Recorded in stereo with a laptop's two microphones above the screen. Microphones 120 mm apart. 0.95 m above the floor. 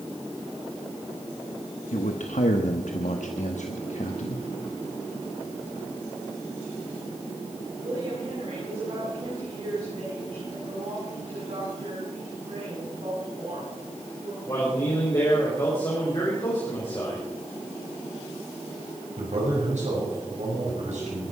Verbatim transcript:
It would tire them too much, answered the captain. William Henry was about twenty years of age and belonged to Doctor E. Crane in Baltimore. While kneeling there, I felt someone very close to my side. The brother himself, along with Christian,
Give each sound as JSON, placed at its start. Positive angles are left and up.
{"t": 1.9, "sound": "a man speaking", "side_deg": 80, "distance_m": 1.1}
{"t": 7.8, "sound": "a woman speaking", "side_deg": -60, "distance_m": 9.5}
{"t": 14.5, "sound": "a man speaking", "side_deg": 35, "distance_m": 4.5}
{"t": 19.2, "sound": "a man speaking", "side_deg": -75, "distance_m": 6.5}